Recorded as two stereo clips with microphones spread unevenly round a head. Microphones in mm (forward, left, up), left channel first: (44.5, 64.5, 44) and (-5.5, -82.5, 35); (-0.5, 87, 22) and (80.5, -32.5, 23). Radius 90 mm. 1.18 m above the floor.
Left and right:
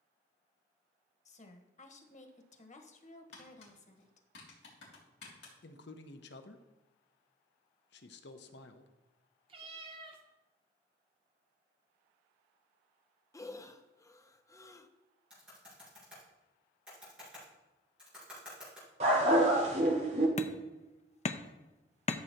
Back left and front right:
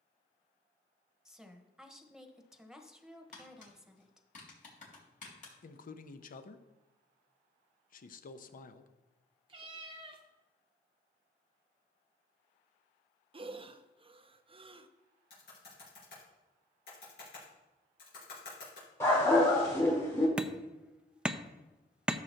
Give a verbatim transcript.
Sir, I should make a terrestrial paradise of it. Including each other? She still smiled.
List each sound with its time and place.
1.2 s a woman speaking: 30° left, 1.3 m
3.3 s tapping: 95° left, 3 m
5.6 s a man speaking: 95° left, 0.8 m
9.5 s a cat meowing: 75° right, 0.8 m
13.3 s breathing: straight ahead, 0.6 m
15.3 s typing on a keyboard: 165° left, 4.5 m
19.0 s a dog barking: 160° right, 1.2 m
20.4 s hammering: 25° left, 0.6 m